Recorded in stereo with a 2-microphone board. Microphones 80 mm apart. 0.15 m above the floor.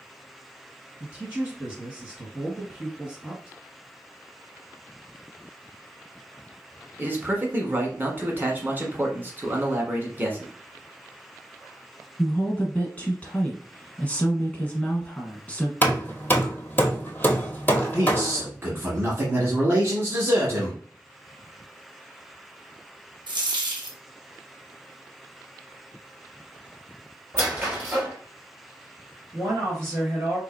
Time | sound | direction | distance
1.0 | a man speaking | 20° right (ahead or behind) | 2.5 m
7.0 | a man speaking | 25° right (ahead or behind) | 1.2 m
12.2 | a woman speaking | 20° left (ahead or behind) | 1.2 m
15.8 | hammering | 20° left (ahead or behind) | 1.1 m
17.9 | a man speaking | 30° right (ahead or behind) | 1.4 m
23.3 | a dropped coin | 80° right | 1.1 m
27.3 | a squeak | 25° right (ahead or behind) | 2 m
29.3 | a woman speaking | 30° right (ahead or behind) | 2.5 m